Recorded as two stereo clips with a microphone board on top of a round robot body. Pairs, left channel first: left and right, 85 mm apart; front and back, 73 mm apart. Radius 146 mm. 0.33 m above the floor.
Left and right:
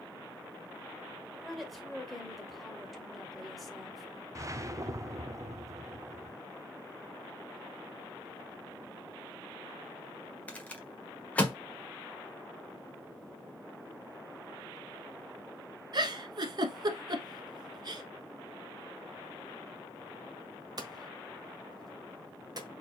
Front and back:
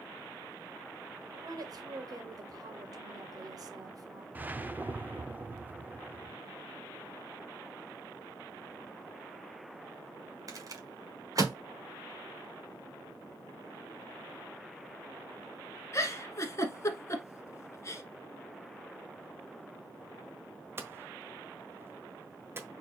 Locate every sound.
1.3 s a woman speaking: straight behind, 2 m
4.3 s a whoosh: 125° right, 0.9 m
10.5 s a rattle: 160° left, 1.7 m
15.9 s a giggle: 50° right, 1.1 m
20.8 s hammering: 125° right, 1.5 m